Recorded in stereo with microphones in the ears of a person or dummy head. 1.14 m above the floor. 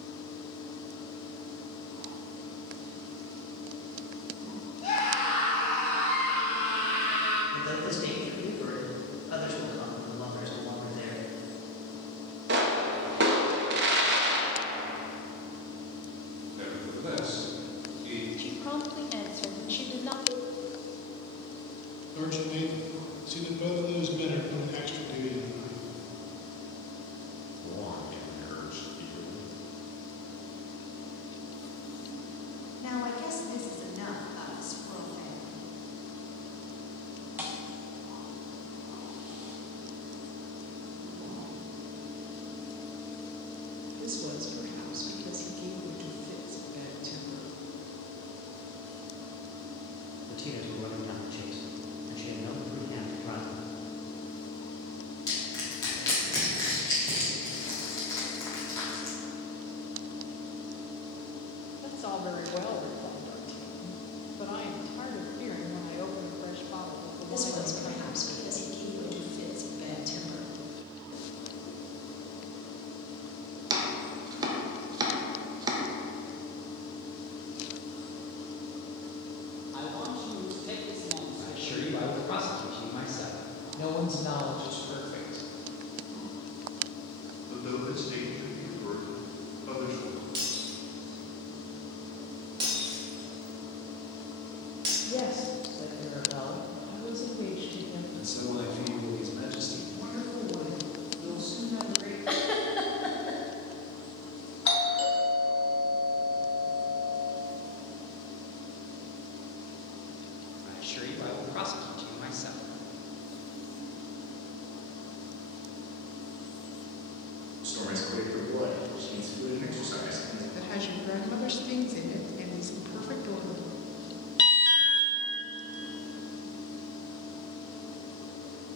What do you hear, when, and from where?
4.8 s a scream: 30° left (ahead or behind), 0.6 m
7.5 s a man speaking: 75° left (ahead or behind), 1.3 m
12.5 s a pop: 50° right (ahead or behind), 0.7 m
16.6 s a man speaking: 35° right (ahead or behind), 1.4 m
18.4 s a woman speaking: 10° left (ahead or behind), 0.6 m
20.3 s a cowbell: centre (ahead or behind), 0.7 m
22.1 s a man speaking: 45° left (ahead or behind), 1.2 m
27.6 s a man speaking: 45° left (ahead or behind), 0.7 m
32.8 s a woman speaking: 75° left (ahead or behind), 1.5 m
37.4 s a thud: 10° right (ahead or behind), 0.6 m
44.0 s a woman speaking: 40° right (ahead or behind), 0.7 m
50.3 s a man speaking: 20° left (ahead or behind), 0.9 m
55.3 s crushing: 20° left (ahead or behind), 1.3 m
61.8 s a woman speaking: 30° left (ahead or behind), 0.7 m
67.3 s a woman speaking: 80° left, 1.6 m
73.7 s chopping: 20° right (ahead or behind), 0.7 m
79.7 s a man speaking: 10° left (ahead or behind), 0.8 m
81.4 s a man speaking: 30° left (ahead or behind), 0.7 m
83.8 s a woman speaking: 45° left (ahead or behind), 0.5 m
87.5 s a man speaking: 30° left (ahead or behind), 1.7 m
90.3 s breaking glass: 30° right (ahead or behind), 1.0 m
95.1 s a woman speaking: 20° left (ahead or behind), 0.6 m
98.1 s a man speaking: 50° left (ahead or behind), 2.0 m
99.9 s a woman speaking: 10° right (ahead or behind), 1.0 m
102.3 s a giggle: 5° left (ahead or behind), 0.7 m
104.7 s a doorbell: 30° left (ahead or behind), 1.1 m
110.7 s a man speaking: 50° left (ahead or behind), 0.9 m
117.6 s a man speaking: 60° right (ahead or behind), 1.2 m
120.5 s a woman speaking: 55° left (ahead or behind), 0.9 m
124.4 s an alarm: 20° left (ahead or behind), 0.8 m